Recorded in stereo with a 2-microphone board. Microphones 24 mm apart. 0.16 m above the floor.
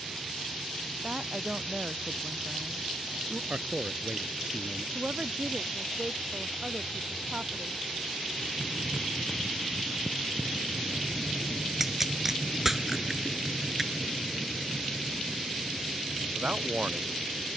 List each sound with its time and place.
1.0 s a woman speaking: 30° right (ahead or behind)
3.5 s a man speaking: 55° right (ahead or behind)
5.0 s a woman speaking: 50° right (ahead or behind)
11.8 s a pop: 10° right (ahead or behind)
16.4 s a man speaking: 65° right (ahead or behind)